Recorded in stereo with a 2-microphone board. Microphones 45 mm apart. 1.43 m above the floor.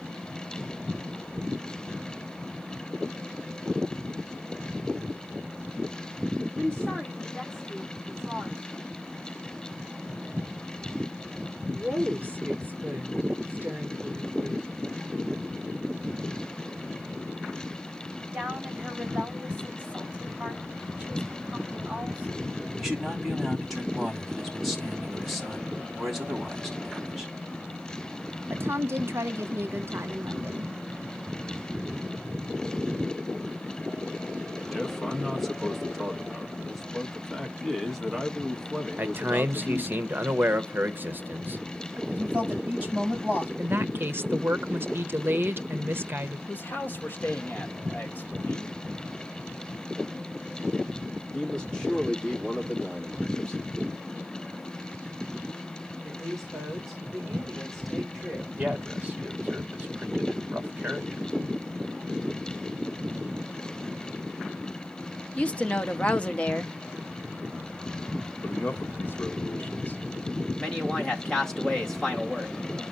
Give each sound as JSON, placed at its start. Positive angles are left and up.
{"t": 6.6, "sound": "a woman speaking", "side_deg": 15, "distance_m": 4.0}
{"t": 11.7, "sound": "a woman speaking", "side_deg": -45, "distance_m": 3.5}
{"t": 18.3, "sound": "a woman speaking", "side_deg": -25, "distance_m": 5.5}
{"t": 22.8, "sound": "a man speaking", "side_deg": 0, "distance_m": 4.0}
{"t": 28.5, "sound": "a woman speaking", "side_deg": -65, "distance_m": 0.8}
{"t": 34.7, "sound": "a man speaking", "side_deg": 0, "distance_m": 1.5}
{"t": 39.0, "sound": "a man speaking", "side_deg": -50, "distance_m": 0.8}
{"t": 42.1, "sound": "a woman speaking", "side_deg": -30, "distance_m": 6.5}
{"t": 43.6, "sound": "a woman speaking", "side_deg": -50, "distance_m": 0.8}
{"t": 46.5, "sound": "a man speaking", "side_deg": 45, "distance_m": 1.7}
{"t": 51.3, "sound": "a man speaking", "side_deg": 20, "distance_m": 2.0}
{"t": 56.0, "sound": "a woman speaking", "side_deg": 0, "distance_m": 4.5}
{"t": 58.6, "sound": "a man speaking", "side_deg": -25, "distance_m": 2.5}
{"t": 65.4, "sound": "a woman speaking", "side_deg": 25, "distance_m": 0.9}
{"t": 68.4, "sound": "a man speaking", "side_deg": 40, "distance_m": 1.7}
{"t": 70.6, "sound": "a man speaking", "side_deg": 10, "distance_m": 2.0}